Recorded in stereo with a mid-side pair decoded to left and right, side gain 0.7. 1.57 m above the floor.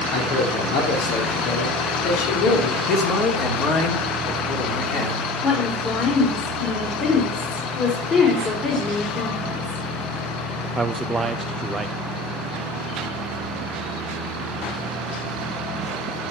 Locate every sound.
0.1 s a man speaking: 65° left, 3.5 m
2.9 s a man speaking: 45° left, 3.5 m
5.4 s a woman speaking: 35° left, 4 m
10.8 s a man speaking: 5° right, 0.7 m